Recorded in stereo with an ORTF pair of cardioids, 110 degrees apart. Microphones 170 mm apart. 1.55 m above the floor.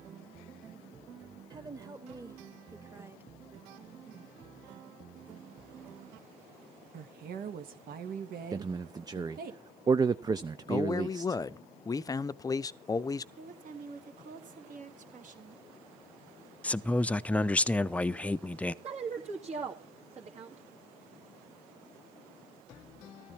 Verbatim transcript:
Heaven help me, he cried. Her hair was fiery red. Gentlemen of the jury, hey. Order the prisoner to be released. Go where we would. We found the police always... He looked at me with a cold, severe expression. Suppose I can understand why you hate me, Dane. Not in Bertuccio, said the Count.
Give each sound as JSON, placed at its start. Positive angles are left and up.
{"t": 1.5, "sound": "a woman speaking", "azimuth_deg": -25, "distance_m": 2.5}
{"t": 6.9, "sound": "a woman speaking", "azimuth_deg": -60, "distance_m": 1.9}
{"t": 8.5, "sound": "a man speaking", "azimuth_deg": -25, "distance_m": 0.5}
{"t": 10.7, "sound": "a man speaking", "azimuth_deg": 20, "distance_m": 0.8}
{"t": 13.4, "sound": "a woman speaking", "azimuth_deg": -50, "distance_m": 2.5}
{"t": 16.6, "sound": "a man speaking", "azimuth_deg": 10, "distance_m": 0.7}
{"t": 18.8, "sound": "a woman speaking", "azimuth_deg": -45, "distance_m": 2.5}